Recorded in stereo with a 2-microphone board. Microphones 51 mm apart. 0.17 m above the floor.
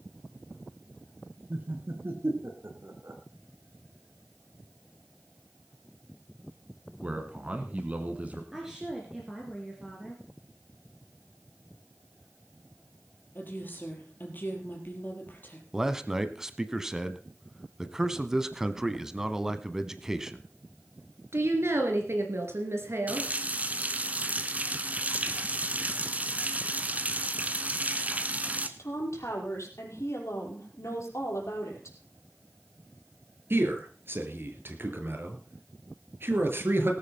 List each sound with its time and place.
1.5 s laughter: 40° right (ahead or behind), 3 m; by 3.2 s 55° right (ahead or behind), 3 m
7.0 s a man speaking: 25° right (ahead or behind), 1.7 m
8.5 s a woman speaking: 10° right (ahead or behind), 2.5 m
13.3 s a woman speaking: 40° left (ahead or behind), 5 m
15.7 s a man speaking: 10° right (ahead or behind), 1.0 m
21.3 s a woman speaking: 60° right (ahead or behind), 3 m
23.1 s a running tap: 30° right (ahead or behind), 1.3 m
28.8 s a woman speaking: 65° left (ahead or behind), 5 m
33.5 s a man speaking: 50° right (ahead or behind), 2.5 m